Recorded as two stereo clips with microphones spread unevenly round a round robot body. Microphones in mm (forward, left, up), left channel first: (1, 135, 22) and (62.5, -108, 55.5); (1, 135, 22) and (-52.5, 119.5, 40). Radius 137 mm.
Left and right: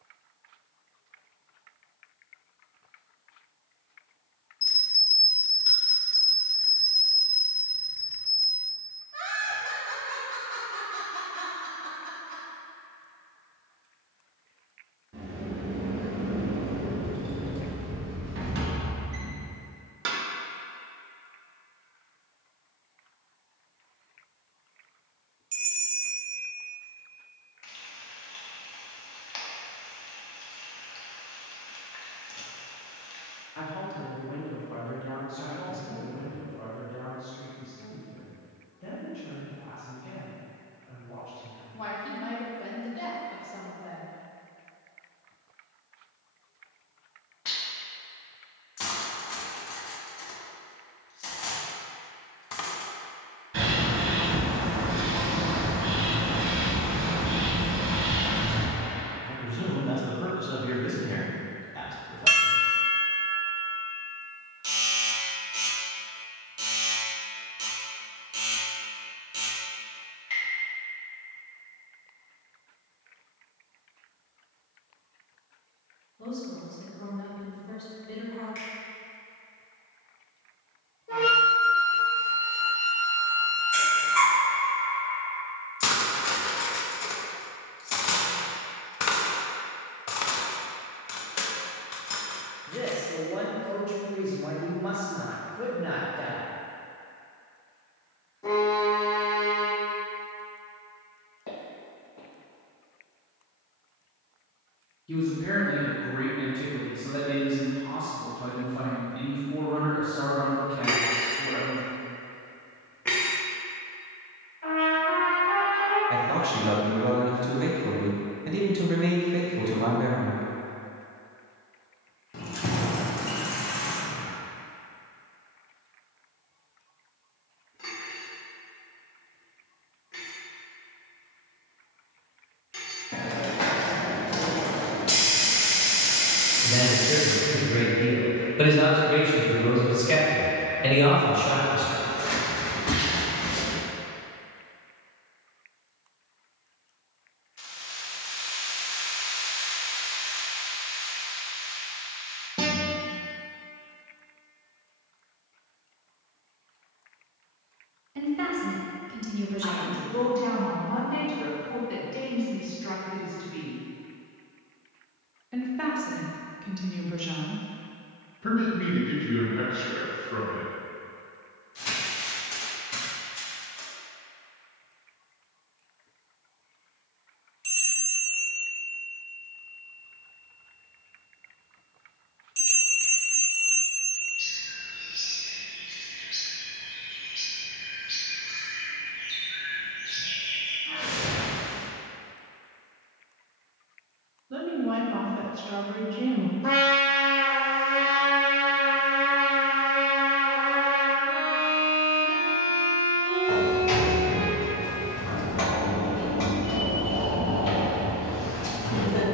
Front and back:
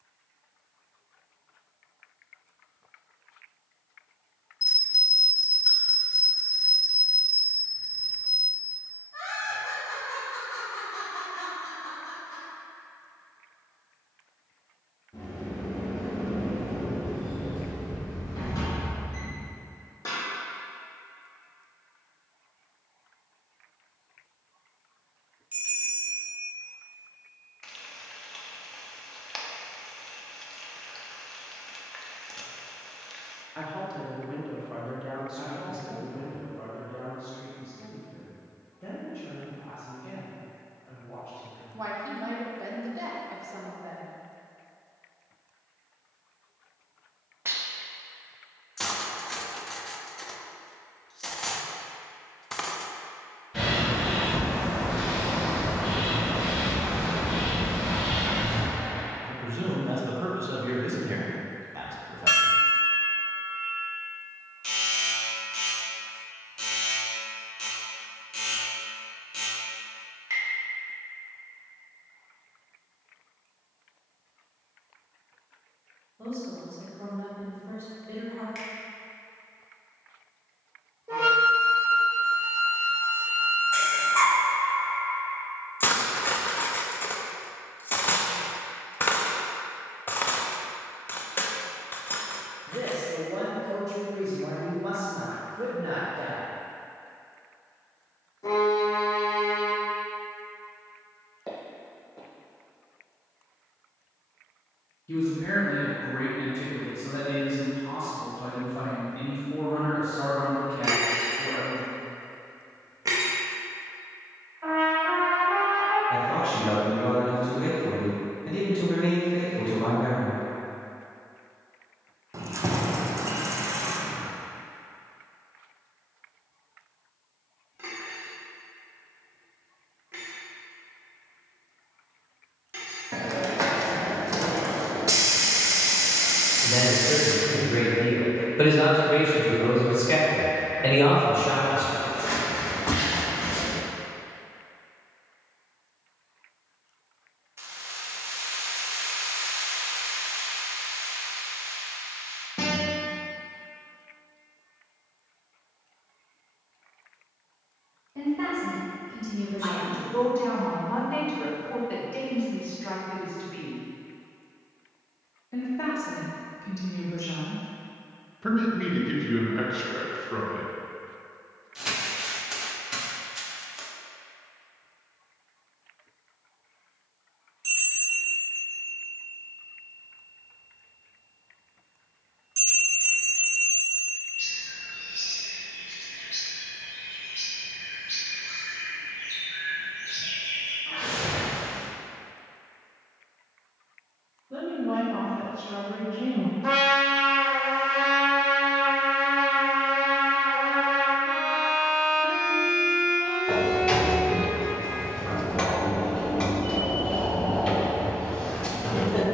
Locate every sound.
4.6 s a bell: 45° left, 0.9 m
9.1 s laughter: 15° right, 1.2 m
15.1 s a sliding door: 30° right, 0.9 m
20.1 s a snare drum: 30° right, 0.6 m
25.5 s a bell: 105° right, 0.8 m
27.6 s frying: 105° left, 0.8 m
33.5 s a woman speaking: 115° left, 1.5 m
35.4 s a woman speaking: 55° left, 1.7 m
41.7 s a woman speaking: 165° left, 0.9 m
47.5 s dishes clattering: 150° left, 0.5 m
48.8 s cutlery clinking: 105° left, 0.6 m
53.5 s a bird: 55° right, 0.9 m
59.2 s a man speaking: 165° left, 0.8 m
62.3 s a chime: 10° right, 0.8 m
64.6 s a doorbell: 5° right, 0.9 m
70.3 s tapping: 165° left, 1.5 m
76.2 s a woman speaking: 145° left, 2.0 m
78.5 s a finger snap: 110° left, 1.5 m
81.1 s a flute: 155° left, 1.9 m
83.7 s breathing: 70° left, 1.7 m
85.8 s cutlery clinking: 80° left, 0.5 m
92.7 s a woman speaking: 165° right, 0.6 m
98.4 s a violin: 25° left, 0.5 m
101.5 s footsteps: 110° left, 2.0 m
105.1 s a man speaking: 40° left, 1.1 m
110.8 s cutlery clinking: 170° right, 0.6 m
114.6 s a trumpet: 165° left, 1.6 m
116.1 s a man speaking: 30° right, 0.9 m
122.3 s keys jangling: 150° left, 0.6 m
127.8 s cutlery clinking: 150° left, 1.4 m
133.1 s a hiss: 175° left, 0.5 m
136.6 s a man speaking: 50° left, 1.5 m
142.0 s scissors: 65° left, 2.0 m
147.6 s keys jangling: 150° left, 0.8 m
152.6 s a guitar: straight ahead, 0.9 m
158.2 s a woman speaking: 115° right, 0.8 m
159.6 s a woman speaking: 70° left, 1.9 m
165.5 s a woman speaking: 15° left, 0.9 m
168.4 s a man speaking: 95° left, 1.1 m
171.8 s crumpling: 115° left, 1.1 m
177.6 s a bell: 175° right, 1.4 m
184.4 s a bird: 60° left, 1.7 m
190.9 s a whoosh: 60° left, 1.2 m
194.5 s a woman speaking: 95° right, 0.8 m
196.6 s a trumpet: straight behind, 0.7 m
201.3 s a violin: 105° left, 0.8 m
203.5 s a sliding door: 100° left, 0.7 m